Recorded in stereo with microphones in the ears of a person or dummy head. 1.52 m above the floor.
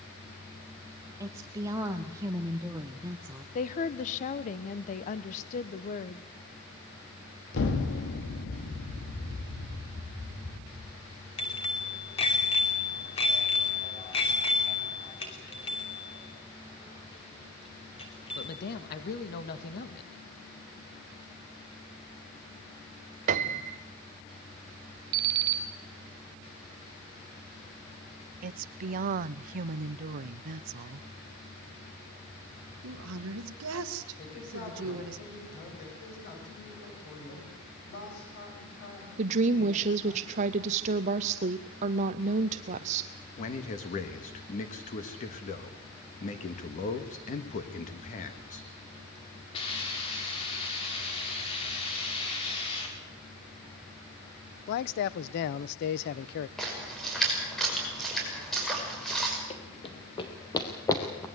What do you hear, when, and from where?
1.2 s a woman speaking: 20° right (ahead or behind), 1.0 m
3.5 s a woman speaking: 45° left (ahead or behind), 0.9 m
7.5 s an explosion: 70° left (ahead or behind), 2.5 m
11.4 s a bicycle bell: 30° left (ahead or behind), 3 m
18.4 s a man speaking: 55° left (ahead or behind), 1.7 m
23.3 s a piano: 40° right (ahead or behind), 0.7 m
25.1 s an alarm clock: 15° right (ahead or behind), 0.7 m
28.4 s a woman speaking: 45° right (ahead or behind), 0.5 m
32.8 s a woman speaking: 80° right, 1.5 m
34.2 s a woman speaking: 50° left (ahead or behind), 8.5 m
39.2 s a woman speaking: 40° right (ahead or behind), 0.6 m
43.4 s a man speaking: 40° left (ahead or behind), 1.6 m
49.5 s a hiss: 30° left (ahead or behind), 5 m
54.7 s a man speaking: 55° left (ahead or behind), 0.6 m
56.6 s a splash: centre (ahead or behind), 6 m
59.5 s running footsteps: 35° left (ahead or behind), 2.5 m; by 61.2 s 15° left (ahead or behind), 2.5 m